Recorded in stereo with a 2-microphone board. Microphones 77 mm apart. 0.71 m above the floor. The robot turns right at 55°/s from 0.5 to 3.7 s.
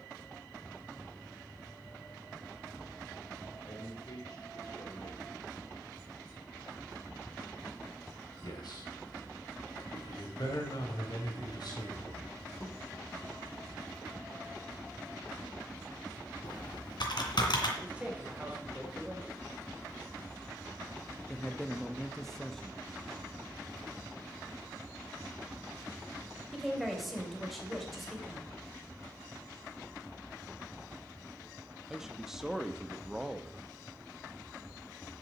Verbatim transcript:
Yes. You better not have anything to say. It had been a momentous session. He came very soon to what she wished to speak of. I should be sorry for the brawl.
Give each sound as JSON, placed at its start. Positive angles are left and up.
{"t": 3.6, "sound": "a man speaking", "side_deg": 55, "distance_m": 2.0}
{"t": 8.4, "sound": "a man speaking", "side_deg": 65, "distance_m": 3.5}
{"t": 12.6, "sound": "a thud", "side_deg": 40, "distance_m": 6.0}
{"t": 16.4, "sound": "typing on a keyboard", "side_deg": 70, "distance_m": 2.5}
{"t": 17.8, "sound": "a man speaking", "side_deg": -15, "distance_m": 3.0}
{"t": 21.3, "sound": "a man speaking", "side_deg": 5, "distance_m": 0.7}
{"t": 26.5, "sound": "a woman speaking", "side_deg": 0, "distance_m": 3.0}
{"t": 31.9, "sound": "a man speaking", "side_deg": -5, "distance_m": 0.9}